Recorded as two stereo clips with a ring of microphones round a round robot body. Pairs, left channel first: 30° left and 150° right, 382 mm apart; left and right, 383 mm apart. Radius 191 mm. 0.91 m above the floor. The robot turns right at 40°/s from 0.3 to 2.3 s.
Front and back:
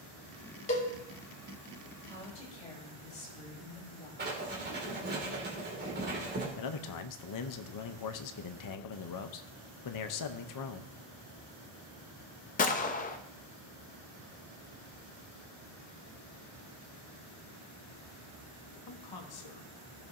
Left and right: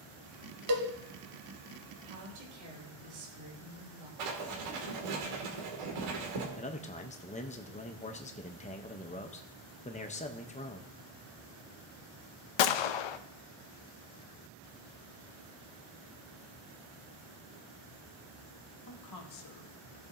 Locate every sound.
0.7 s a cowbell: 40° right, 1.3 m; by 0.9 s 30° right, 1.3 m
2.0 s a woman speaking: 55° right, 4.5 m; by 4.1 s 45° right, 4.5 m
4.2 s writing: 85° right, 2.5 m
6.6 s a man speaking: 25° left, 0.8 m
12.6 s a gunshot: 100° left, 0.6 m
18.9 s a woman speaking: 55° left, 1.7 m